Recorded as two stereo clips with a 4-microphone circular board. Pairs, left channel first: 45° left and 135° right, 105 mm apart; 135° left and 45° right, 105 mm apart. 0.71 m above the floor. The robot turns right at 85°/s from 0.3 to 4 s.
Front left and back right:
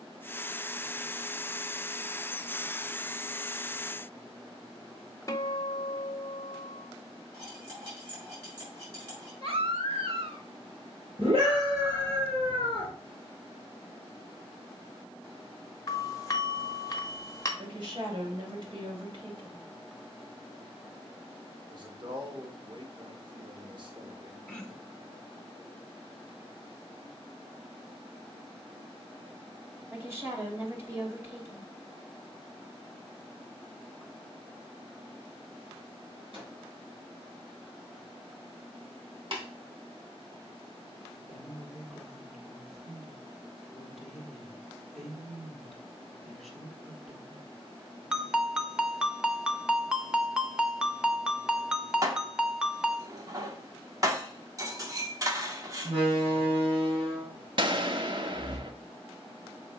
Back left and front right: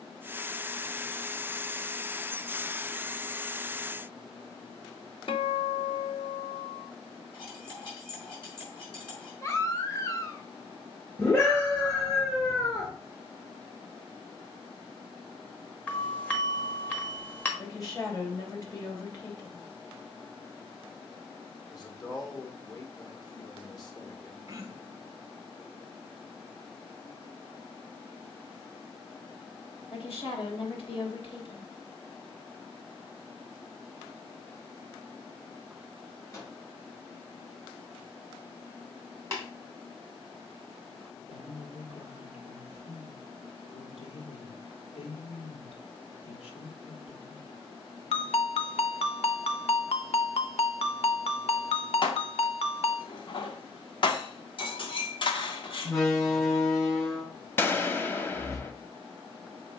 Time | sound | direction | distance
5.3 | a guitar | 100° left | 0.7 m
7.3 | cutlery clinking | 175° left | 5.5 m
9.4 | a baby crying | 165° right | 1.1 m
11.2 | a scream | 160° right | 2.5 m
15.9 | a doorbell | 70° left | 1.2 m
17.6 | a woman speaking | 175° right | 2.5 m
21.7 | a man speaking | 175° right | 1.8 m
24.5 | throat clearing | 25° right | 1.0 m
29.9 | a woman speaking | 160° left | 2.5 m
36.3 | a microwave | 170° right | 4 m
39.3 | tapping | 165° right | 2.5 m
41.3 | a woman speaking | 135° left | 2 m
48.1 | a ringtone | 145° left | 0.8 m
52.0 | dishes clattering | 170° left | 1.0 m
55.9 | a door slam | 175° right | 4.5 m
57.6 | a gunshot | 160° right | 0.7 m